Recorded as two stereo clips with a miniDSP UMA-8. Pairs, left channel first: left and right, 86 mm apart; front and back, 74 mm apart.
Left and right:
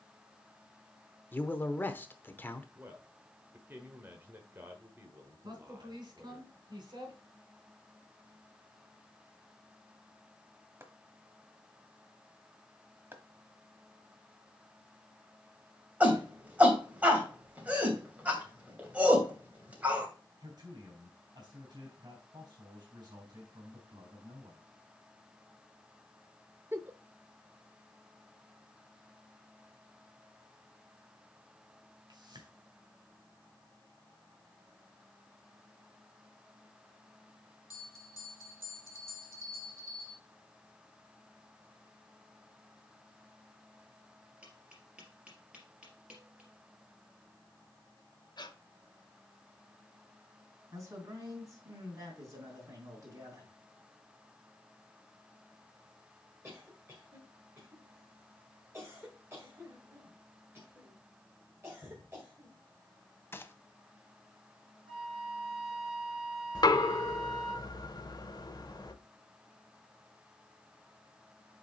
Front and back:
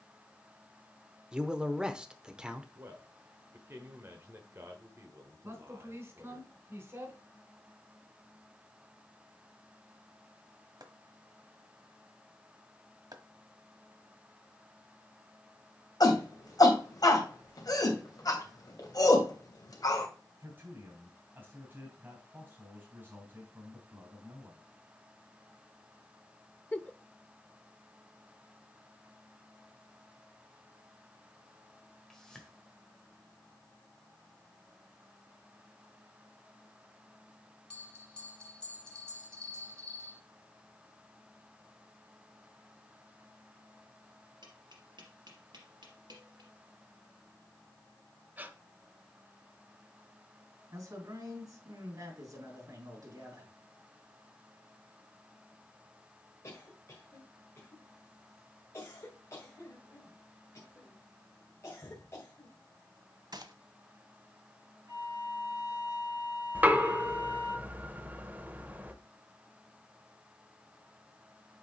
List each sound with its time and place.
1.3 s a man speaking: 115° left, 0.8 m
2.8 s a man speaking: 145° right, 1.3 m
5.4 s a man speaking: 125° right, 3.5 m
10.8 s chopping: 150° right, 1.2 m
16.0 s a shout: 20° right, 2.5 m
20.4 s a man speaking: 120° right, 3.5 m
26.7 s a giggle: 55° right, 0.6 m
32.1 s a whoosh: 80° right, 1.5 m
37.7 s a bell: 70° left, 1.7 m
44.4 s tapping: 165° right, 3 m
48.4 s breathing: 115° left, 0.8 m
50.7 s a man speaking: 140° right, 3.5 m
56.4 s a cough: 35° right, 2.0 m
63.3 s a gunshot: 155° left, 0.7 m
64.9 s a flute: straight behind, 4 m
66.5 s knocking: 115° left, 0.8 m